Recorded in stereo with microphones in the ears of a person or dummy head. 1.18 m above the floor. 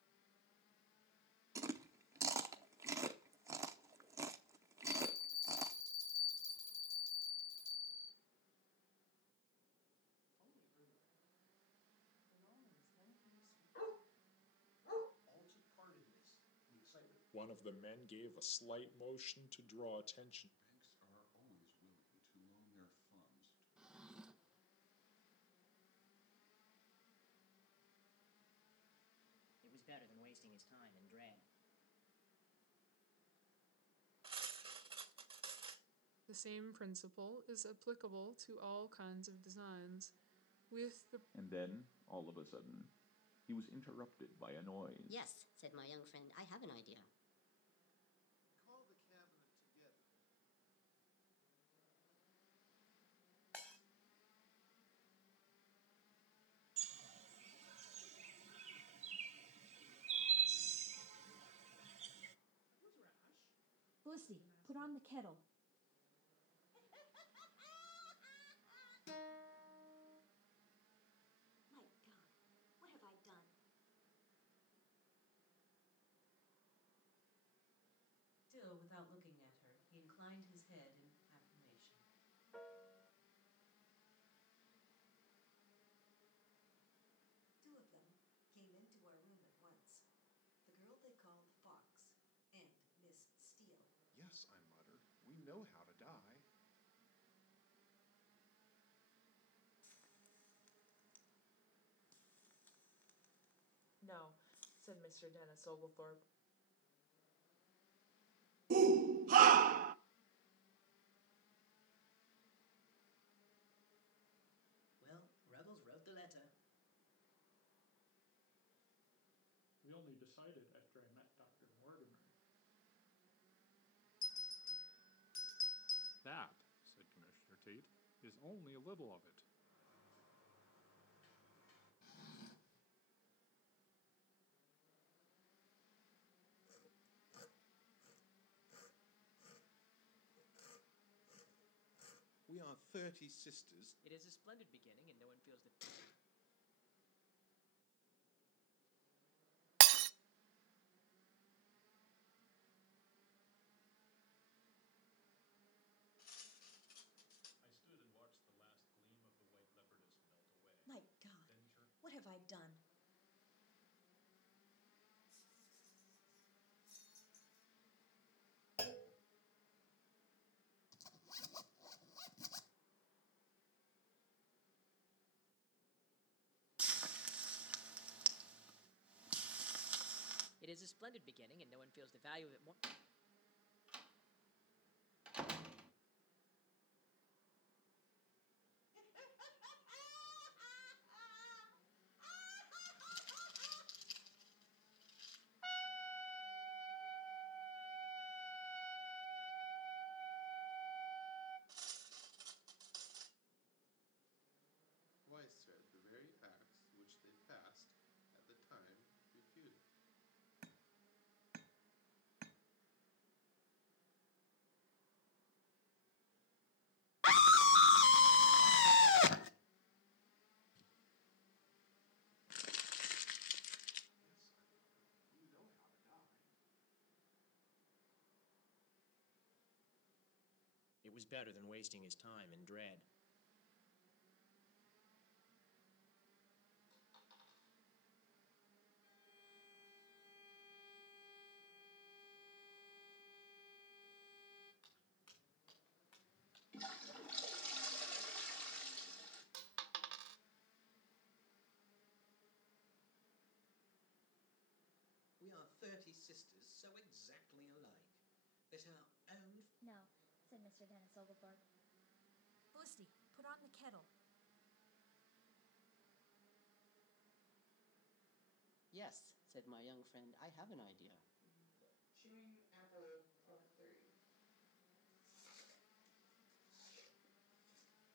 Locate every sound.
1.6 s chewing: 15° right (ahead or behind), 0.7 m
4.8 s a bell: 85° left, 7.5 m
10.4 s a woman speaking: 55° left (ahead or behind), 7 m
13.8 s a dog barking: 50° left (ahead or behind), 5 m
15.3 s a man speaking: 55° left (ahead or behind), 7 m
17.3 s a man speaking: 30° left (ahead or behind), 1.4 m
20.6 s a man speaking: 60° left (ahead or behind), 4.5 m
23.8 s a drawer: 5° right (ahead or behind), 0.5 m
29.6 s a man speaking: 50° left (ahead or behind), 1.8 m
34.2 s cutlery clinking: 20° right (ahead or behind), 0.9 m
36.3 s a woman speaking: 65° right (ahead or behind), 0.7 m
41.3 s a man speaking: 15° left (ahead or behind), 0.7 m
45.1 s a woman speaking: 60° left (ahead or behind), 1.5 m
48.5 s a man speaking: 80° left, 3.5 m
53.5 s breaking glass: 15° left (ahead or behind), 2.0 m
56.8 s a bird: 45° right (ahead or behind), 0.9 m
62.7 s a woman speaking: 65° left (ahead or behind), 3.5 m
64.0 s a woman speaking: 15° right (ahead or behind), 1.2 m
66.7 s laughter: 25° left (ahead or behind), 3.5 m
69.1 s a guitar: 65° left (ahead or behind), 3 m
71.7 s a woman speaking: 25° left (ahead or behind), 4 m
78.5 s a woman speaking: 75° left (ahead or behind), 6.5 m
82.5 s a piano: centre (ahead or behind), 0.5 m
87.6 s a woman speaking: 85° left, 6.5 m
94.1 s a man speaking: 5° left (ahead or behind), 1.8 m
99.8 s frying: 10° left (ahead or behind), 0.8 m
104.0 s a woman speaking: 20° left (ahead or behind), 1.7 m
108.7 s a shout: 50° right (ahead or behind), 0.6 m
115.0 s a man speaking: 80° left, 3.5 m
119.8 s a man speaking: 80° left, 2 m
124.2 s a bell: 50° left (ahead or behind), 3 m
126.2 s a man speaking: 5° left (ahead or behind), 0.5 m
129.6 s a sliding door: 85° left, 6 m
132.0 s a drawer: 50° left (ahead or behind), 1.8 m
136.7 s sawing: 25° left (ahead or behind), 1.4 m
142.5 s a man speaking: 35° left (ahead or behind), 0.8 m
144.0 s a man speaking: 75° left (ahead or behind), 1.3 m
145.8 s a gunshot: 50° left (ahead or behind), 0.9 m
149.8 s breaking glass: 60° right (ahead or behind), 0.5 m
156.2 s cutlery clinking: 50° left (ahead or behind), 3.5 m
157.6 s a man speaking: 35° left (ahead or behind), 4.5 m
160.9 s a woman speaking: 15° left (ahead or behind), 2.5 m
165.3 s keys jangling: 75° left (ahead or behind), 6.5 m
168.8 s a clunk: 5° left (ahead or behind), 2 m
170.9 s a zipper: 15° left (ahead or behind), 0.8 m
176.8 s frying: 10° right (ahead or behind), 1.6 m
180.6 s a man speaking: 5° right (ahead or behind), 0.7 m
182.8 s a door slam: 10° right (ahead or behind), 1.2 m
188.9 s laughter: 85° left, 6.5 m
192.8 s crumpling: 25° left (ahead or behind), 5 m
195.6 s a trumpet: centre (ahead or behind), 3 m
201.7 s cutlery clinking: 25° right (ahead or behind), 2 m
205.3 s a man speaking: 70° left (ahead or behind), 3 m
210.6 s hammering: 45° right (ahead or behind), 0.9 m
217.2 s a scream: 60° left (ahead or behind), 1.1 m
220.8 s crumpling: 35° left (ahead or behind), 0.7 m
224.2 s a man speaking: 65° left (ahead or behind), 8 m
231.0 s a man speaking: 30° left (ahead or behind), 0.6 m
236.9 s a dropped coin: 60° left (ahead or behind), 5.5 m
239.0 s a violin: 30° left (ahead or behind), 2.5 m
244.8 s footsteps: 25° left (ahead or behind), 5.5 m; by 246.6 s 35° left (ahead or behind), 6 m
246.7 s a toilet flushing: 5° left (ahead or behind), 3.5 m
249.5 s a dropped coin: 60° right (ahead or behind), 1.0 m
255.4 s a man speaking: 40° left (ahead or behind), 4.5 m
259.8 s a woman speaking: 10° left (ahead or behind), 1.4 m
262.7 s a woman speaking: 75° right (ahead or behind), 0.8 m
268.9 s a woman speaking: 15° left (ahead or behind), 1.5 m
271.4 s chewing: 60° left (ahead or behind), 4 m